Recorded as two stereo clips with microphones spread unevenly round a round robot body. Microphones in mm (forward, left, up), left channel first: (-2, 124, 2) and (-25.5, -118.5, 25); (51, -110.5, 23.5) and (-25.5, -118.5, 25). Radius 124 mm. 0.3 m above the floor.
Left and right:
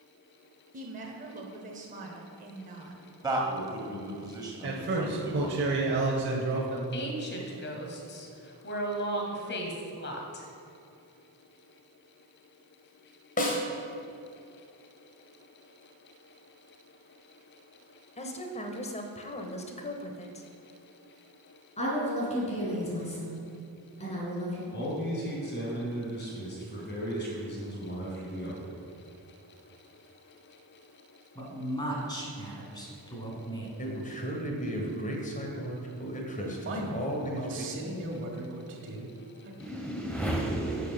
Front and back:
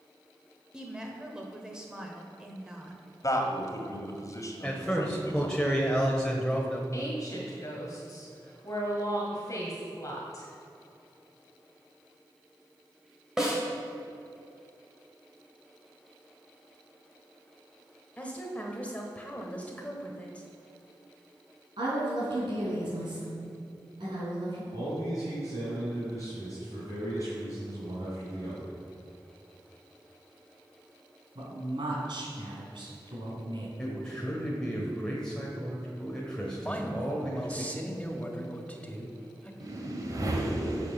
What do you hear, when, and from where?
0.7 s a woman speaking: 105° right, 1.2 m
3.2 s a man speaking: 20° right, 1.8 m
4.6 s a man speaking: 70° right, 1.2 m
6.9 s a woman speaking: 55° left, 1.8 m
13.4 s a snare drum: 105° left, 1.8 m
18.2 s a woman speaking: 65° left, 1.1 m
21.8 s a woman speaking: 150° left, 4 m
24.7 s a man speaking: 130° left, 3.5 m
31.4 s a man speaking: 155° left, 2.5 m
33.8 s a man speaking: 80° left, 1.7 m
36.6 s a man speaking: 65° right, 1.9 m
39.6 s a whoosh: 165° left, 1.1 m